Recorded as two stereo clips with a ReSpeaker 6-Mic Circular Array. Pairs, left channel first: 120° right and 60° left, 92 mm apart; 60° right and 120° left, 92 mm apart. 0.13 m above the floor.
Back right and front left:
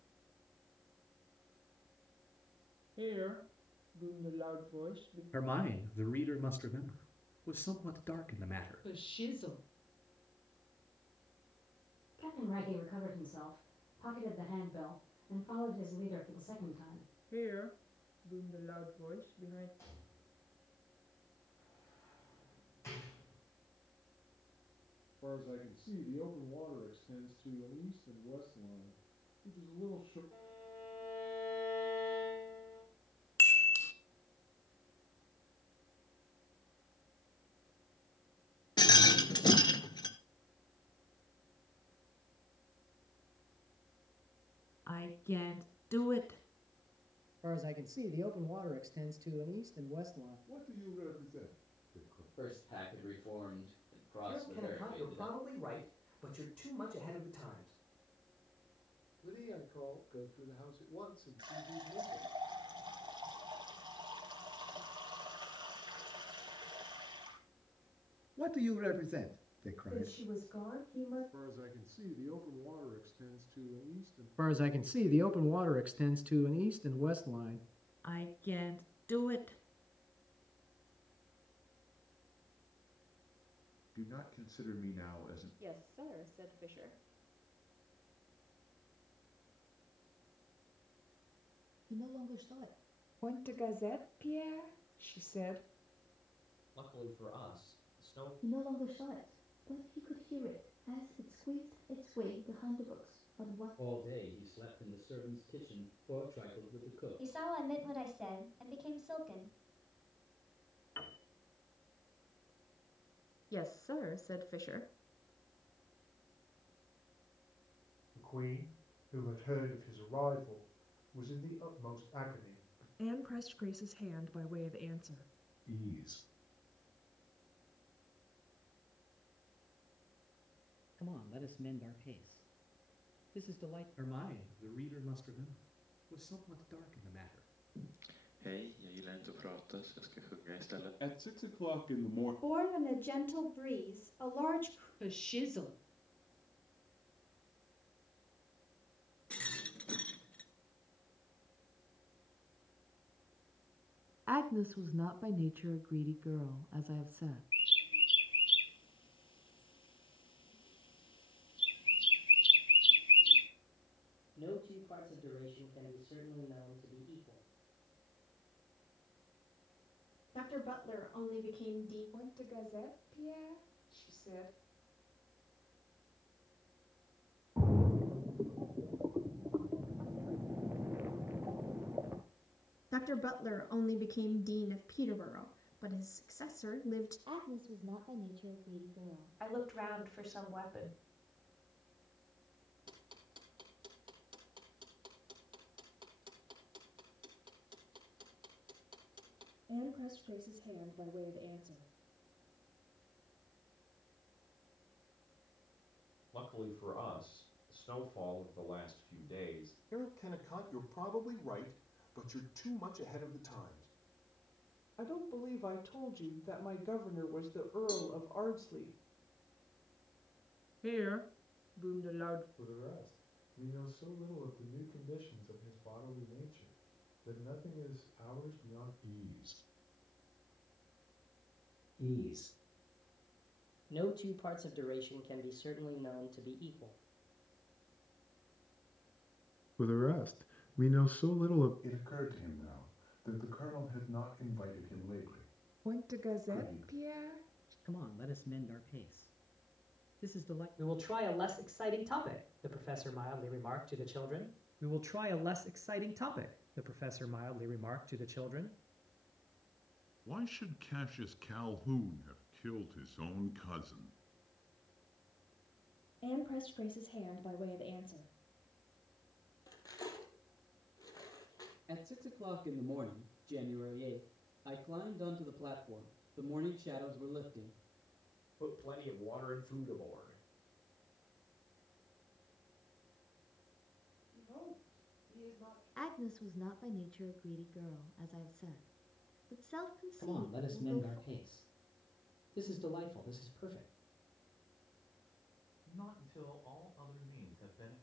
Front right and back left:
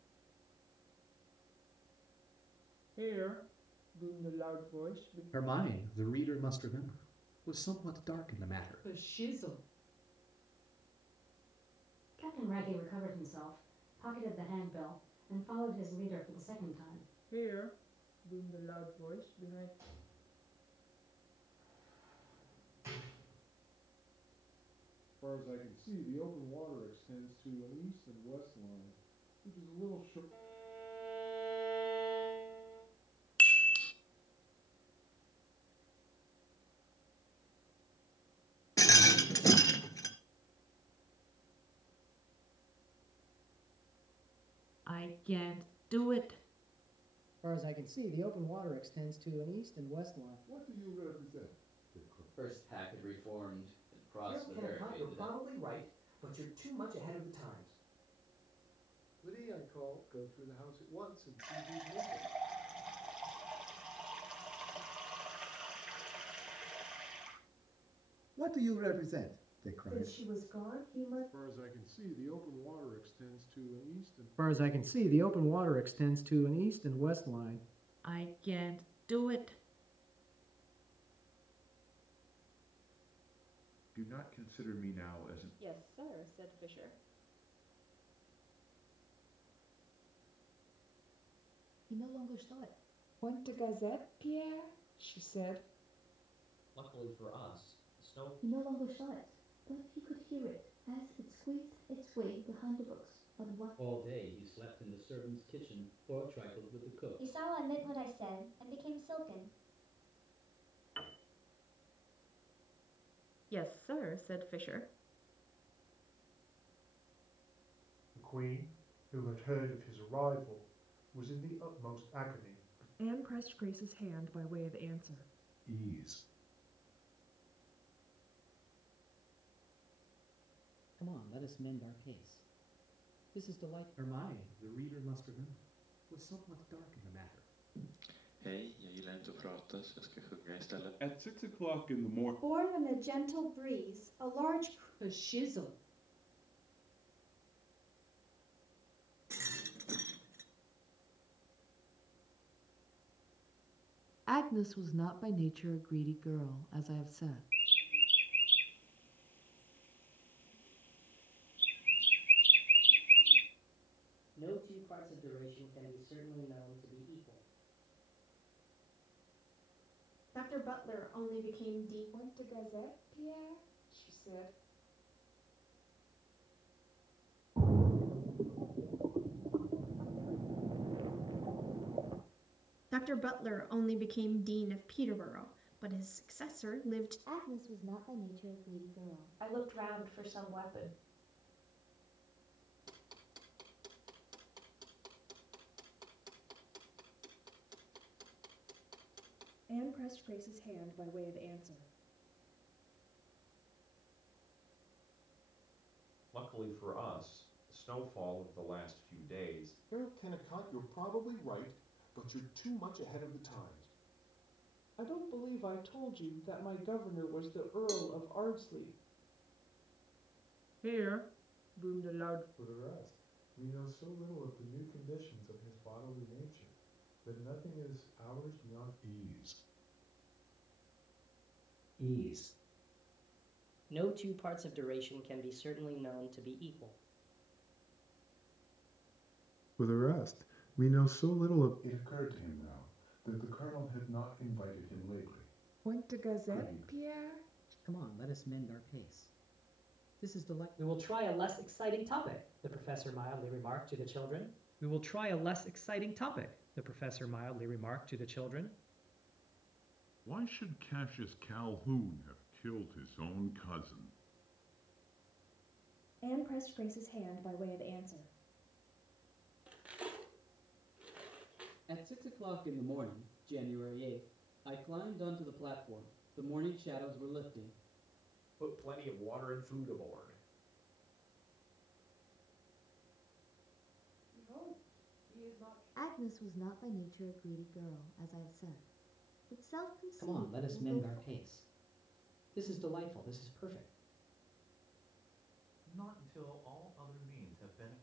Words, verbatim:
Here, boomed a loud voice. Her mind, the reader must remember, was somewhat dark in the matter. A shizzle. Captain Wraggy recovered himself, pocketed the handbill, and followed his leader for the second time. Here, boomed a loud voice behind. As far as I can see, the open water extends to an east and west line, which is a little short. I can't do it. As far as I can see, the open water extends to an east and west line. What do you represent? First pack had reformed and crossed the barricade. You're probably right, but you're too much ahead of the times. Liddy, I'd call, go through the house at once and see who's missing. What do you represent? They cried. That she was gone, he must... As far as I can see, the open water extends to an east and... As far as I can see, the open water extends to an east and west line. I can't do it. Do not consider me now as an... Yes, sir, said Fisher. He no longer saw it. Want the Gazette, Pierre? She said. Luckily for us, the snow... He no longer saw it, but he could hear it as it squeaked its way behind the books. But what? All day he slept in the servants' kitchen or trifled with the cook. He saw I meant what I said and became silken. Yes, sir, said Fisher. The Queen, who had heard of his arrival, was in the utmost agony. Anne pressed Grace's hand by way of answer. Ease. Come on, let us mend our pace. This is delightful. Her mind, the reader must remember, was somewhat dark in the matter. Hej, jag gillar inte att prata så jag ska sjunga istället. At six o'clock in the morning. Born in a gentle breeze, a large... A shizzle. Agnes was not by nature a greedy girl, as I have said. No two parts of duration can be certainly known to be equal. Doctor Butler only became deep. Want the Gazette, Pierre? She said. Doctor Butler only became Dean of Peterborough, but his successor lived... Agnes was not by nature a greedy girl. I looked round for some weapon. Anne pressed Grace's hand by way of answer. Luckily for us, the snowfall of the last few days... Sheriff Kennicott, you're probably right, but you're too much ahead of the times. I don't believe I told you that my governor was the Earl of Ardsley. Here, boomed a loud... For the rest, we know so little of the new conditions of his bodily nature that nothing is ours beyond ease. Ease. No two parts of duration can be certainly known to be equal. For the rest, we know so little of... It occurred to him now that the Colonel had not invited him lately. Want the Gazette, Pierre? Come on, let us mend our pace. This is delightful. We will try a less exciting topic, the professor mildly remarked to the children. We will try a less exciting topic, the professor mildly remarked to the children. Why should Cassius Calhoun have killed his own cousin? Anne pressed Grace's hand by way of answer. At six o'clock in the morning, January eighth, I climbed onto the platform. The morning shadows were lifting. Put plenty of water and food aboard. Behold, he is not... Agnes was not by nature a greedy girl, as I have said. But self-conceit... Come on, let us mend our pace. This is delightful. This is perfect. Not until all other means have been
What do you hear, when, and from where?
3.0 s a woman speaking: 80° left, 3 m
5.3 s a man speaking: 65° right, 2.5 m
8.8 s a woman speaking: 120° right, 4 m
12.2 s a woman speaking: 150° right, 7 m
17.3 s a woman speaking: 70° right, 1.8 m
19.8 s a rattle: straight behind, 8.5 m
25.2 s a man speaking: 130° right, 3 m
30.3 s a violin: 140° right, 10 m
33.4 s a chime: 125° right, 0.6 m
38.8 s a rattle: 100° right, 0.8 m
44.9 s a woman speaking: 120° right, 1.5 m
47.4 s a man speaking: 105° left, 2 m
50.5 s a man speaking: 155° left, 3 m
52.4 s a man speaking: 145° right, 6.5 m
54.2 s a man speaking: 165° left, 6.5 m
59.2 s a man speaking: 135° right, 5.5 m
61.4 s a running tap: 40° left, 2 m
68.4 s a man speaking: 130° left, 2 m
69.9 s a woman speaking: 175° left, 8 m
71.3 s a man speaking: 55° left, 1.9 m
74.4 s a man speaking: 110° left, 1.2 m
78.0 s a woman speaking: 170° right, 1.6 m
84.0 s a man speaking: 115° right, 2 m
85.6 s a woman speaking: 120° left, 3.5 m
91.9 s a woman speaking: 100° left, 2.5 m
93.2 s a woman speaking: 55° right, 2.5 m
96.8 s a man speaking: 85° right, 4.5 m
98.4 s a woman speaking: 165° left, 3.5 m
103.8 s a man speaking: 165° right, 3 m
107.2 s a woman speaking: 145° left, 6 m
111.0 s a piano: 120° right, 1.7 m
113.5 s a woman speaking: 125° right, 1.5 m
118.2 s a man speaking: 160° right, 6.5 m
123.0 s a woman speaking: 150° left, 1.3 m
125.7 s a man speaking: 155° right, 9.5 m
131.0 s a man speaking: 50° right, 2.5 m
134.0 s a man speaking: 155° left, 2.5 m
137.8 s singing: 105° left, 1.9 m
141.0 s a man speaking: 130° right, 2.5 m
142.4 s a woman speaking: 175° left, 3.5 m
145.0 s a woman speaking: 160° left, 3.5 m
149.3 s a rattle: 170° left, 0.9 m
154.3 s a woman speaking: 25° left, 1.1 m
157.5 s a bird: 130° right, 0.6 m
164.4 s a man speaking: 115° right, 3.5 m
170.3 s a woman speaking: 120° right, 8.5 m
172.1 s a woman speaking: 90° right, 5.5 m
177.6 s a splash: 125° left, 1.0 m
182.9 s a woman speaking: 145° right, 2.0 m
187.3 s a woman speaking: 75° left, 3.5 m
189.4 s a woman speaking: 150° left, 6 m
192.9 s ticking: 85° left, 3.5 m
199.7 s a woman speaking: 40° left, 3 m
206.3 s a man speaking: 140° right, 6.5 m
209.9 s a man speaking: 70° right, 5 m
215.0 s a woman speaking: 65° right, 4.5 m
217.9 s a cowbell: 155° right, 2.5 m
220.8 s a woman speaking: 160° left, 1.5 m
222.6 s a man speaking: 110° right, 6.5 m
229.0 s a man speaking: 50° left, 3.5 m
232.0 s a man speaking: 155° right, 3.5 m
233.9 s a man speaking: 150° right, 3 m
239.8 s a man speaking: 70° right, 1.2 m
241.8 s a man speaking: 75° right, 8.5 m
245.8 s a woman speaking: 90° left, 1.8 m
247.8 s a man speaking: 70° right, 1.5 m
250.8 s a man speaking: 145° left, 5 m
254.8 s a man speaking: 20° left, 1.7 m
260.3 s a man speaking: 30° right, 1.1 m
266.2 s a woman speaking: 120° right, 3.5 m
269.7 s cutlery clinking: 165° right, 1.9 m
271.9 s a man speaking: 110° left, 2.5 m
278.6 s a man speaking: 155° right, 7 m
284.3 s a woman speaking: 165° right, 7 m
286.0 s a woman speaking: 45° right, 1.6 m
290.2 s a man speaking: 140° right, 4.5 m
295.9 s a man speaking: 155° right, 7 m